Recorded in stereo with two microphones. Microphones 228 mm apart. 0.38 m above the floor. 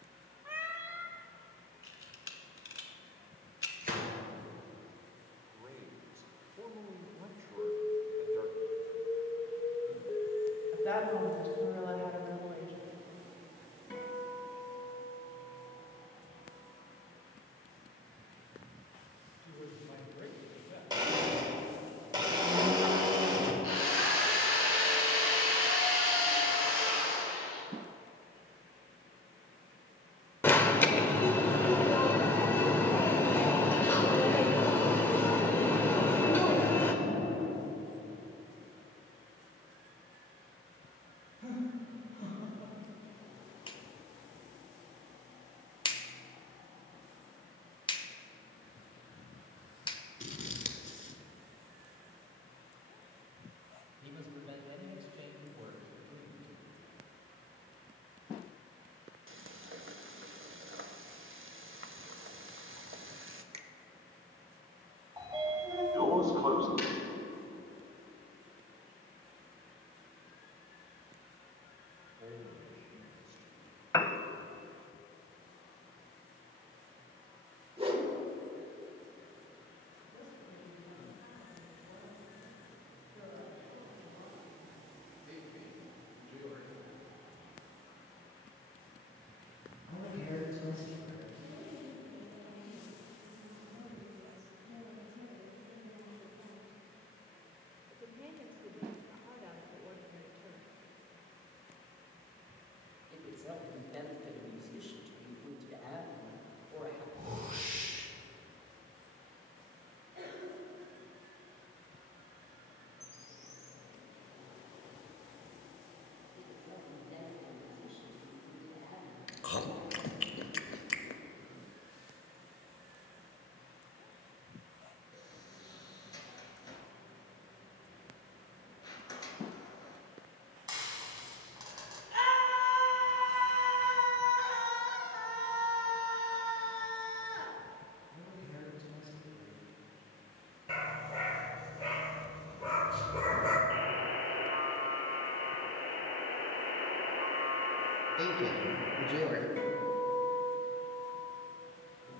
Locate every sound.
0.5 s a cat meowing: 10° right (ahead or behind), 0.6 m
1.8 s a camera shutter: 65° left (ahead or behind), 1.1 m
3.8 s a gunshot: 40° right (ahead or behind), 2.5 m
5.5 s a man speaking: 10° right (ahead or behind), 0.8 m
7.6 s an alarm: 25° left (ahead or behind), 1.1 m
10.7 s a woman speaking: 10° left (ahead or behind), 2.5 m
13.9 s a guitar: 20° left (ahead or behind), 2 m
19.4 s a man speaking: 50° left (ahead or behind), 1.5 m
20.9 s a blender: 20° right (ahead or behind), 1.2 m
23.6 s a drill: 85° left, 3 m
30.4 s an alarm: 10° left (ahead or behind), 0.8 m
41.4 s laughter: 35° left (ahead or behind), 1.8 m
43.7 s a clap: 20° left (ahead or behind), 0.7 m
50.2 s scissors: 35° left (ahead or behind), 0.8 m
54.0 s a man speaking: 25° right (ahead or behind), 1.6 m
59.3 s frying: 65° right (ahead or behind), 0.5 m
63.5 s a finger snap: 25° right (ahead or behind), 0.8 m
65.2 s a sliding door: 15° right (ahead or behind), 1.2 m
66.8 s breaking glass: 40° left (ahead or behind), 3 m
72.2 s a man speaking: 25° right (ahead or behind), 2 m
73.9 s a piano: 15° left (ahead or behind), 0.6 m
77.8 s a whoosh: 25° right (ahead or behind), 1.3 m
80.1 s a woman speaking: 65° left (ahead or behind), 3 m
85.2 s a man speaking: 5° right (ahead or behind), 3.5 m
89.9 s a man speaking: 75° left (ahead or behind), 3 m
91.4 s a woman speaking: 5° left (ahead or behind), 3.5 m
97.9 s a woman speaking: 5° right (ahead or behind), 0.9 m
103.1 s a woman speaking: centre (ahead or behind), 2 m
107.1 s a whoosh: 35° right (ahead or behind), 1.4 m
110.2 s a cough: 45° right (ahead or behind), 1.7 m
113.0 s a bird: 30° right (ahead or behind), 2.5 m
116.3 s a woman speaking: 65° left (ahead or behind), 3 m
119.3 s chewing: 70° left (ahead or behind), 0.6 m
125.1 s a sliding door: 15° left (ahead or behind), 1.1 m
130.7 s frying: 15° right (ahead or behind), 1.7 m
132.1 s a scream: 45° right (ahead or behind), 2.5 m
138.1 s a man speaking: 20° left (ahead or behind), 2.5 m
140.7 s a dog barking: 20° left (ahead or behind), 1.9 m
143.7 s a buzzer: 70° left (ahead or behind), 1.6 m
148.2 s a man speaking: centre (ahead or behind), 2 m
149.6 s a guitar: 10° left (ahead or behind), 2.0 m